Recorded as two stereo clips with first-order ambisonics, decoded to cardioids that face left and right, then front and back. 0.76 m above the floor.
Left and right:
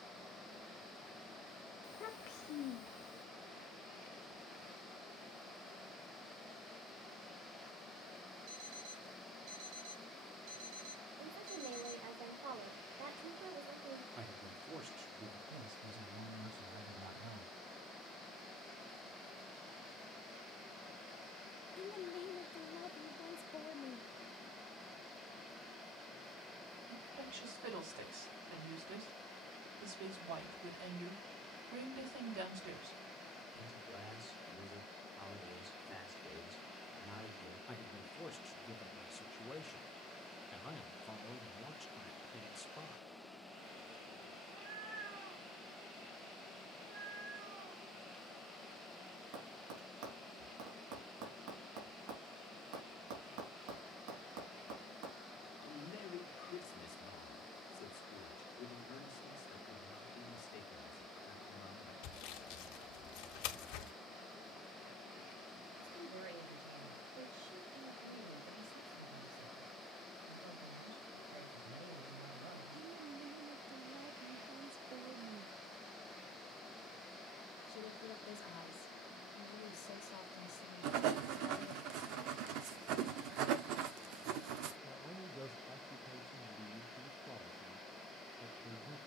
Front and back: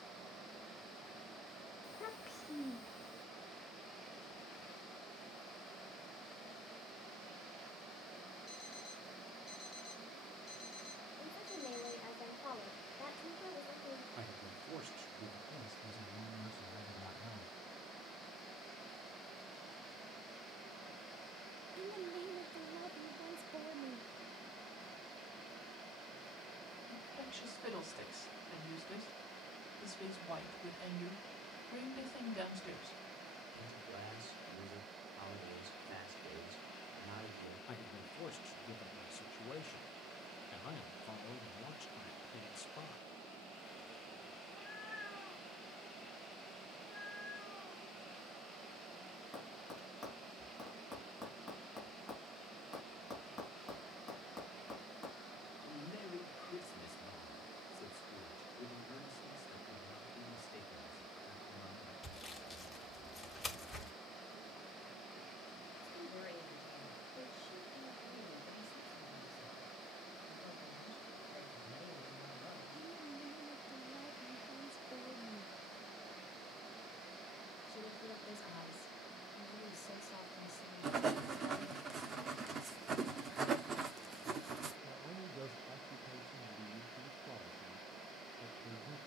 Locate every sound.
1.8 s a child speaking: 35° left, 0.6 m; by 3.2 s 120° left, 0.8 m
8.5 s an alarm clock: 75° right, 2.5 m
11.2 s a woman speaking: 75° right, 2.5 m
14.2 s a man speaking: 145° right, 2.0 m
15.5 s a man speaking: 80° right, 5.5 m
21.8 s a woman speaking: 145° left, 1.2 m
26.9 s a woman speaking: 105° right, 6 m
33.5 s a man speaking: straight behind, 2.5 m
37.7 s a man speaking: 10° left, 0.8 m
44.4 s a cat meowing: 95° right, 3 m
49.3 s tapping: 90° right, 3.5 m
55.6 s a man speaking: 65° left, 1.8 m
62.0 s sawing: 85° left, 1.5 m
65.8 s a woman speaking: 75° right, 4.5 m
72.7 s a woman speaking: 105° right, 0.6 m
77.7 s a woman speaking: 80° left, 1.9 m
80.8 s writing: 115° right, 1.1 m
84.8 s a man speaking: 175° right, 0.7 m